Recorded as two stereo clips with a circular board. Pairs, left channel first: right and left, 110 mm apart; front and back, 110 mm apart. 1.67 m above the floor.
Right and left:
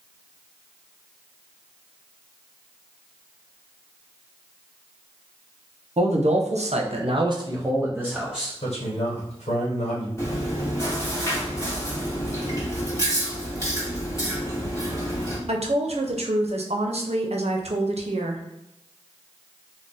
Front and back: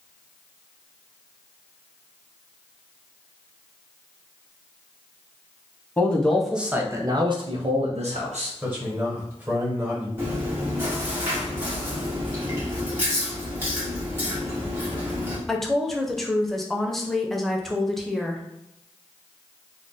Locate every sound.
6.0 s a man speaking: 75° left, 0.8 m; by 8.5 s 175° left, 0.9 m
8.6 s a man speaking: 105° right, 1.3 m
10.2 s chewing: 130° right, 1.2 m
15.5 s a woman speaking: 90° left, 0.6 m